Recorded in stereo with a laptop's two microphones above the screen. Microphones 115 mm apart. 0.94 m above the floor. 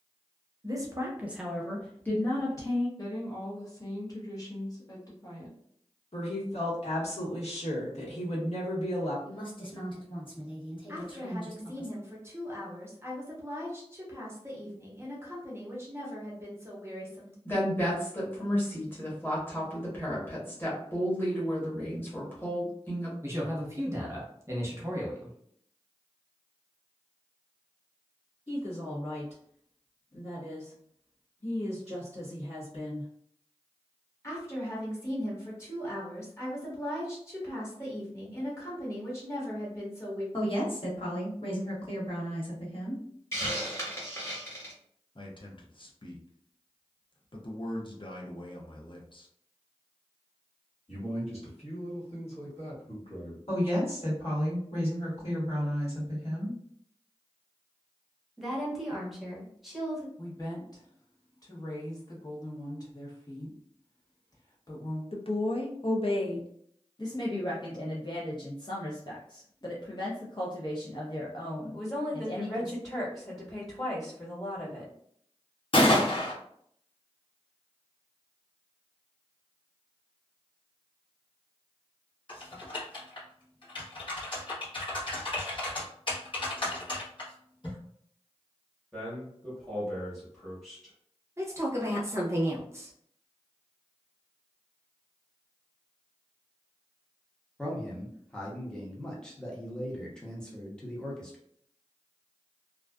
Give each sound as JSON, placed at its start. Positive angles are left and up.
{"t": 0.6, "sound": "a woman speaking", "side_deg": -35, "distance_m": 0.7}
{"t": 3.0, "sound": "a woman speaking", "side_deg": 30, "distance_m": 0.7}
{"t": 6.1, "sound": "a woman speaking", "side_deg": 70, "distance_m": 1.3}
{"t": 9.2, "sound": "a woman speaking", "side_deg": 45, "distance_m": 1.2}
{"t": 10.9, "sound": "a woman speaking", "side_deg": -25, "distance_m": 0.8}
{"t": 17.4, "sound": "a woman speaking", "side_deg": 20, "distance_m": 0.9}
{"t": 23.2, "sound": "a man speaking", "side_deg": -25, "distance_m": 0.8}
{"t": 28.5, "sound": "a woman speaking", "side_deg": 70, "distance_m": 1.1}
{"t": 34.2, "sound": "a woman speaking", "side_deg": 25, "distance_m": 1.3}
{"t": 40.3, "sound": "a woman speaking", "side_deg": 50, "distance_m": 1.2}
{"t": 43.3, "sound": "a hiss", "side_deg": 25, "distance_m": 1.1}
{"t": 45.1, "sound": "a man speaking", "side_deg": 45, "distance_m": 0.5}
{"t": 50.9, "sound": "a man speaking", "side_deg": 60, "distance_m": 1.5}
{"t": 53.5, "sound": "a woman speaking", "side_deg": 65, "distance_m": 1.7}
{"t": 58.4, "sound": "a woman speaking", "side_deg": -5, "distance_m": 0.7}
{"t": 60.2, "sound": "a woman speaking", "side_deg": 30, "distance_m": 1.0}
{"t": 65.1, "sound": "a woman speaking", "side_deg": 55, "distance_m": 0.6}
{"t": 67.0, "sound": "a woman speaking", "side_deg": 40, "distance_m": 0.5}
{"t": 71.7, "sound": "a woman speaking", "side_deg": 30, "distance_m": 1.4}
{"t": 75.7, "sound": "a gunshot", "side_deg": 50, "distance_m": 0.6}
{"t": 82.3, "sound": "typing on a keyboard", "side_deg": 45, "distance_m": 1.0}
{"t": 88.9, "sound": "a man speaking", "side_deg": 0, "distance_m": 0.8}
{"t": 91.4, "sound": "a man speaking", "side_deg": -25, "distance_m": 0.6}
{"t": 97.6, "sound": "a man speaking", "side_deg": 5, "distance_m": 0.9}